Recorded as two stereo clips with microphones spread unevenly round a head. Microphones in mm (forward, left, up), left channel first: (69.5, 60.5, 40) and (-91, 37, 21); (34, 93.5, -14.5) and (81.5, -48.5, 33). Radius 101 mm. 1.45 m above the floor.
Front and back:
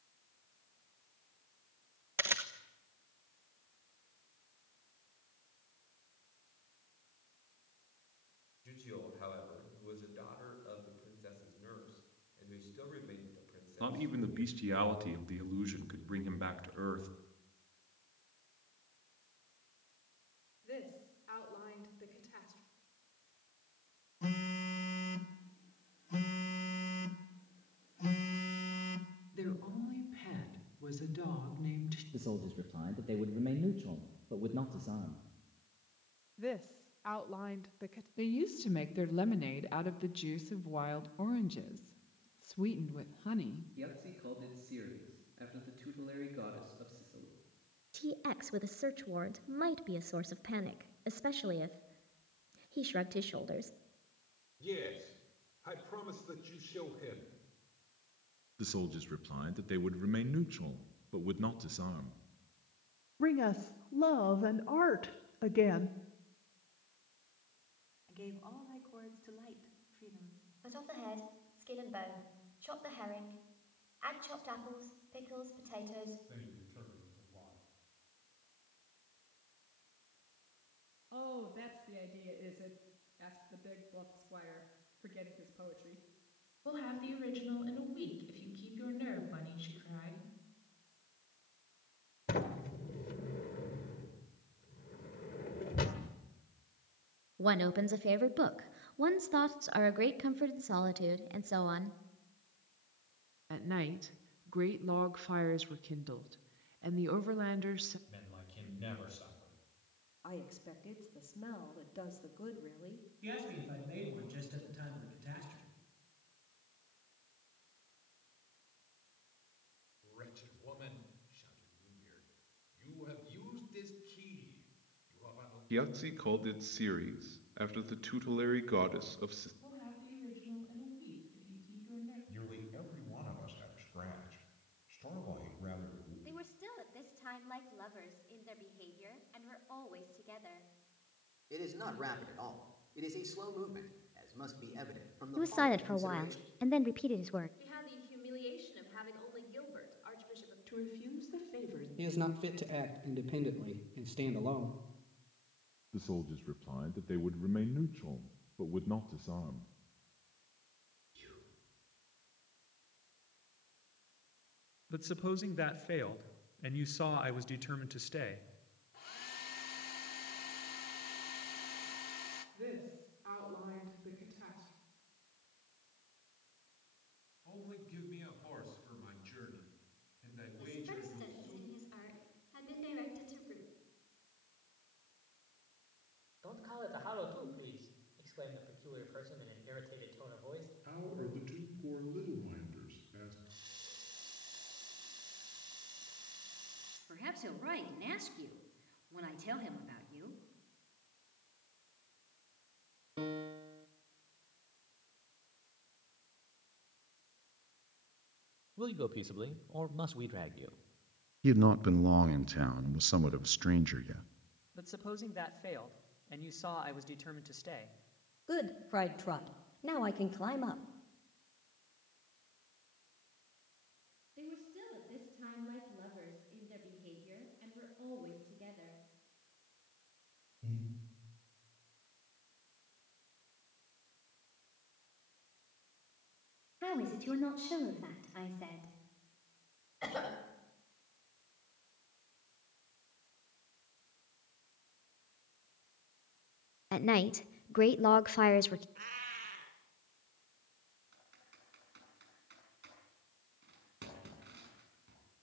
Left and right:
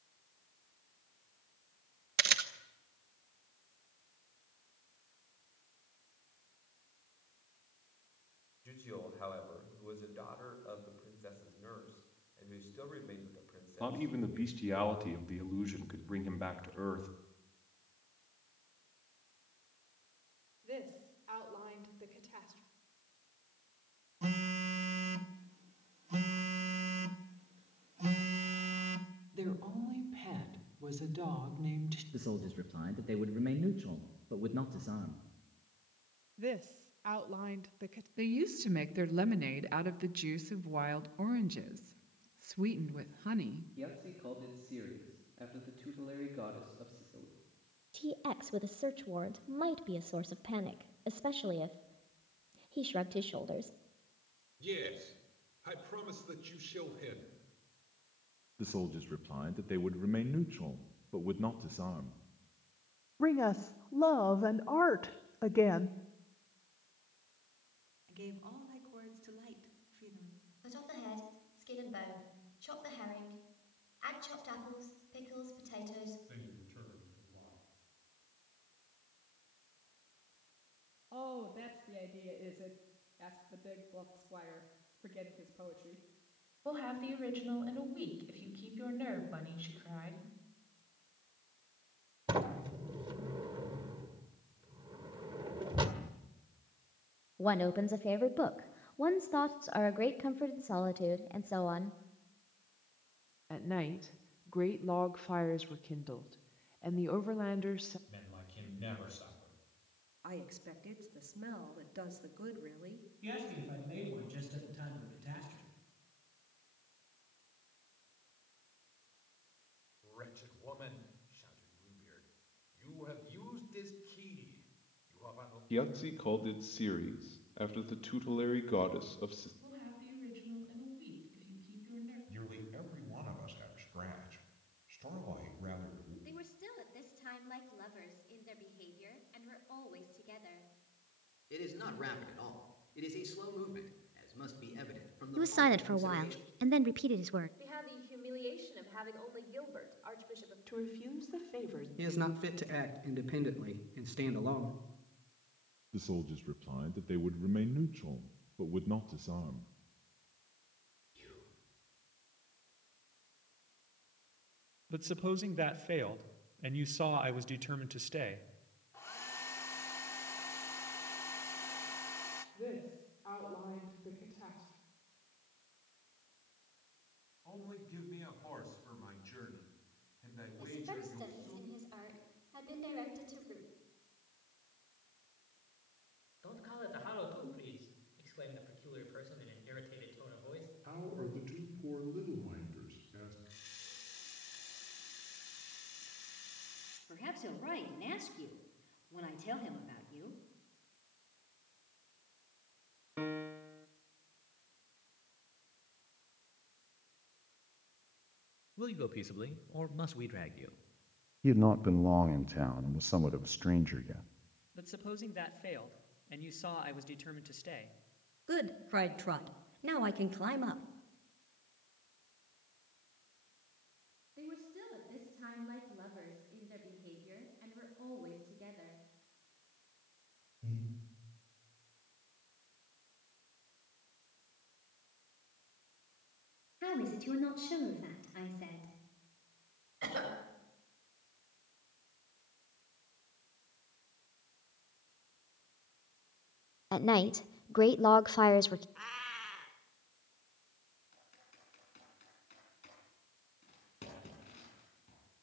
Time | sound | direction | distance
2.2 | a camera shutter | 90° right | 1.0 m
8.7 | a man speaking | 30° left | 6 m
13.8 | a man speaking | 160° right | 2 m
20.6 | a woman speaking | 35° right | 4.5 m
24.2 | a phone buzzing | 45° right | 1.4 m
29.3 | a woman speaking | 25° right | 4 m
32.1 | a man speaking | 110° right | 1.4 m
36.4 | a woman speaking | 75° right | 0.7 m
38.2 | a woman speaking | 55° right | 1.1 m
43.8 | a man speaking | 135° right | 3.5 m
47.9 | a woman speaking | 125° right | 0.8 m
54.6 | a man speaking | 65° right | 4 m
58.6 | a man speaking | 150° right | 1.2 m
63.2 | a woman speaking | 35° left | 0.9 m
68.1 | a woman speaking | 70° right | 3.5 m
70.6 | a woman speaking | 110° left | 6.5 m
76.3 | a man speaking | 95° right | 10 m
81.1 | a woman speaking | 135° right | 2 m
86.7 | a woman speaking | 5° left | 8.5 m
92.3 | a sliding door | 30° right | 1.9 m
97.4 | a woman speaking | 170° right | 1.1 m
103.5 | a woman speaking | 165° right | 1.1 m
108.1 | a man speaking | 60° left | 8 m
110.2 | a woman speaking | 55° right | 3 m
113.2 | a man speaking | 125° right | 10 m
120.0 | a man speaking | 30° left | 6 m
125.7 | a man speaking | 175° left | 1.7 m
129.6 | a woman speaking | 65° right | 10 m
132.3 | a man speaking | 45° right | 6.5 m
136.2 | a woman speaking | 85° left | 4 m
141.5 | a man speaking | 120° left | 5 m
145.4 | a woman speaking | 75° right | 0.5 m
147.6 | a woman speaking | 5° right | 5.5 m
150.7 | a woman speaking | 25° left | 5 m
152.0 | a man speaking | 110° right | 2.0 m
155.9 | a man speaking | 70° right | 0.7 m
161.2 | whispering | 165° right | 4.5 m
164.9 | a man speaking | 30° right | 1.4 m
168.9 | a hair dryer | 30° left | 2 m
172.6 | a woman speaking | 175° right | 5 m
177.4 | a man speaking | 40° left | 9.5 m
180.6 | a woman speaking | 10° right | 8.5 m
186.4 | a man speaking | 120° left | 7 m
190.8 | a man speaking | 125° right | 4.5 m
193.4 | a running tap | 125° left | 5 m
197.1 | a woman speaking | 165° left | 3.5 m
203.2 | a piano | 110° right | 0.8 m
208.8 | a man speaking | 130° left | 1.3 m
211.4 | a man speaking | 150° right | 0.5 m
214.8 | a man speaking | 75° left | 1.7 m
218.5 | a woman speaking | 65° right | 1.7 m
224.4 | a woman speaking | 120° right | 3.5 m
230.6 | breathing | 115° right | 8 m
236.8 | a woman speaking | 85° left | 3.5 m
240.0 | a cough | 80° right | 7 m
246.9 | a woman speaking | 40° left | 0.6 m
248.9 | a cat meowing | 135° right | 1.8 m
251.1 | typing on a keyboard | 170° left | 6.5 m